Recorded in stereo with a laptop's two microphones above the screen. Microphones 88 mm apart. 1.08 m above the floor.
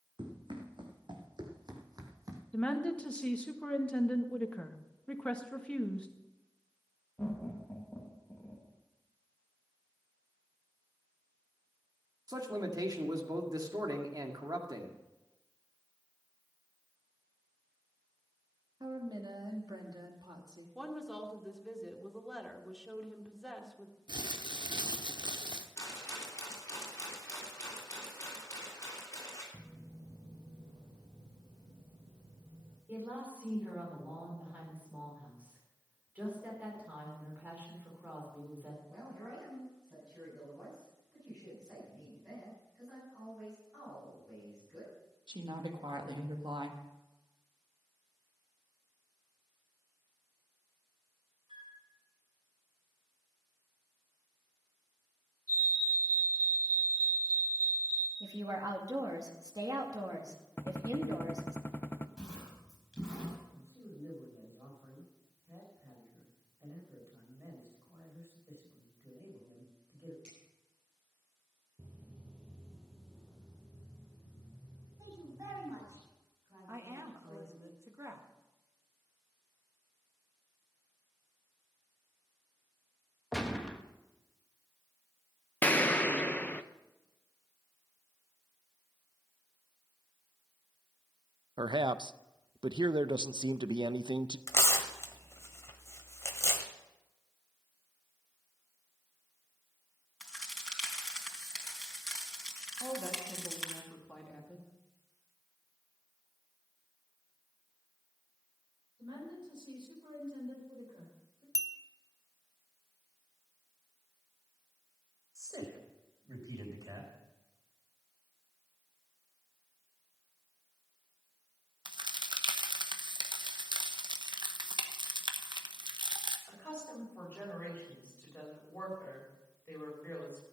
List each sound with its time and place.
0.2 s running footsteps: 70° right (ahead or behind), 3 m; by 2.4 s 35° right (ahead or behind), 2 m
2.5 s a woman speaking: 15° left (ahead or behind), 1.5 m
7.2 s laughter: 15° left (ahead or behind), 1.5 m
12.3 s a man speaking: 45° right (ahead or behind), 2 m
18.8 s a woman speaking: 55° right (ahead or behind), 2.5 m
20.8 s a woman speaking: 5° right (ahead or behind), 2.5 m
24.1 s crumpling: 60° right (ahead or behind), 1.1 m
25.8 s a rattle: 30° left (ahead or behind), 3.5 m
29.5 s footsteps: 30° right (ahead or behind), 1.8 m; by 32.8 s 75° right (ahead or behind), 4 m
32.9 s a woman speaking: 20° right (ahead or behind), 4.5 m
38.9 s a man speaking: 15° right (ahead or behind), 8.5 m
45.3 s a woman speaking: 65° right (ahead or behind), 1.6 m
51.5 s a flute: 65° right (ahead or behind), 6.5 m
55.5 s a fire alarm: 50° right (ahead or behind), 5 m
58.2 s a woman speaking: 45° right (ahead or behind), 2 m
60.6 s a gunshot: 25° left (ahead or behind), 0.5 m
62.2 s writing: 10° right (ahead or behind), 5 m
63.5 s a man speaking: 35° right (ahead or behind), 4.5 m
70.2 s a finger snap: 15° right (ahead or behind), 7.5 m
71.8 s footsteps: 20° right (ahead or behind), 1.1 m; by 76.0 s 20° left (ahead or behind), 3 m
75.0 s a woman speaking: 40° right (ahead or behind), 6.5 m
76.7 s a woman speaking: 35° right (ahead or behind), 1.3 m
83.3 s a gunshot: 5° left (ahead or behind), 1.3 m
85.6 s an explosion: 15° left (ahead or behind), 0.5 m
91.6 s a man speaking: 60° right (ahead or behind), 0.5 m
94.5 s tearing paper: 35° left (ahead or behind), 1.6 m
100.2 s a crack: 10° left (ahead or behind), 3.5 m
102.8 s a woman speaking: 15° left (ahead or behind), 1.8 m
109.0 s a woman speaking: 70° right (ahead or behind), 5 m
111.5 s a bell: 40° right (ahead or behind), 0.6 m
115.3 s a man speaking: 40° right (ahead or behind), 4.5 m
121.8 s a crack: 60° right (ahead or behind), 1.0 m
126.5 s a woman speaking: 20° left (ahead or behind), 5.5 m